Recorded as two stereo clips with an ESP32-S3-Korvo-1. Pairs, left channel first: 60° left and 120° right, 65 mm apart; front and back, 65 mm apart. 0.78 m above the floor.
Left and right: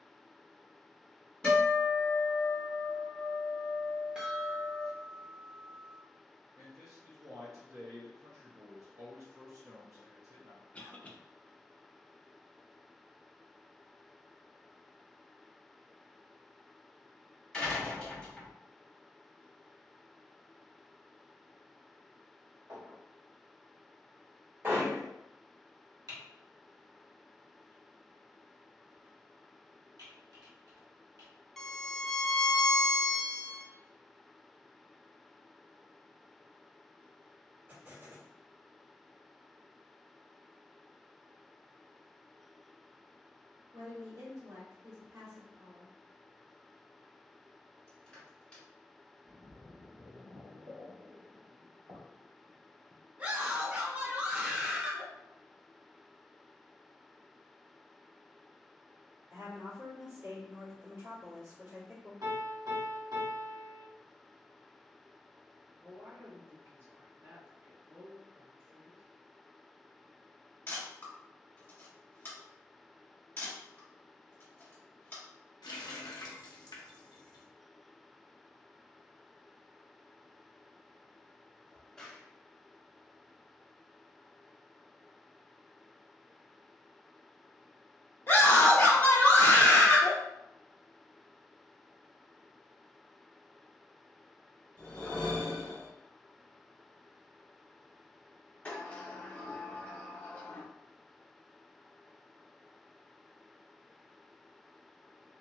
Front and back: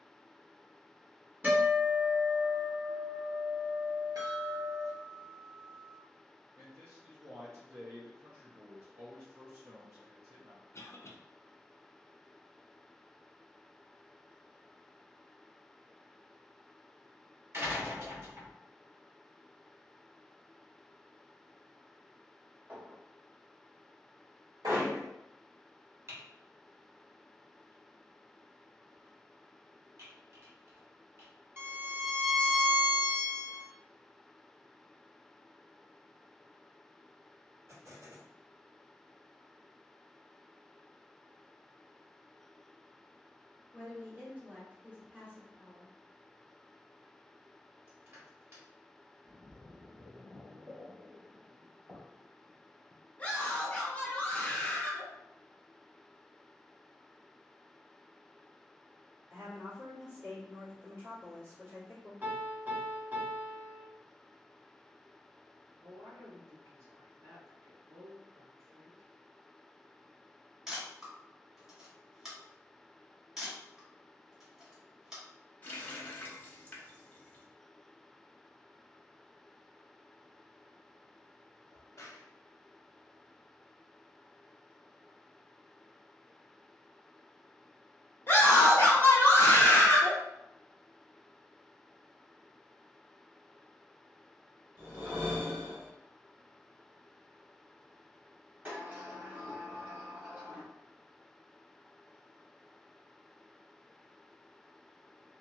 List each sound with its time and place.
1.4 s a guitar: 130° left, 1.4 m
4.2 s a chime: 160° left, 1.2 m
6.6 s a man speaking: 150° right, 0.6 m
10.7 s a cough: straight ahead, 0.5 m
17.5 s a door slam: 140° left, 1.8 m
22.7 s a clink: 135° right, 1.4 m
24.6 s hammering: 175° right, 1.8 m
26.1 s typing on a keyboard: 140° right, 1.0 m
31.6 s a violin: 145° left, 0.6 m
37.7 s an explosion: 170° right, 1.8 m
43.7 s a woman speaking: 120° right, 1.6 m
47.9 s crushing: 140° left, 1.9 m
49.2 s a splash: 125° right, 1.5 m
53.2 s a scream: 60° right, 0.7 m
59.3 s a woman speaking: 145° right, 1.5 m
62.2 s a piano: 125° right, 1.2 m
65.8 s a woman speaking: 165° right, 1.7 m
70.7 s a camera shutter: 105° left, 1.4 m
75.6 s a running tap: 60° left, 0.7 m
81.7 s a crack: 20° right, 0.7 m
88.3 s a scream: 35° left, 0.9 m
94.8 s a whoosh: 125° left, 1.8 m
98.7 s a sliding door: 120° left, 1.6 m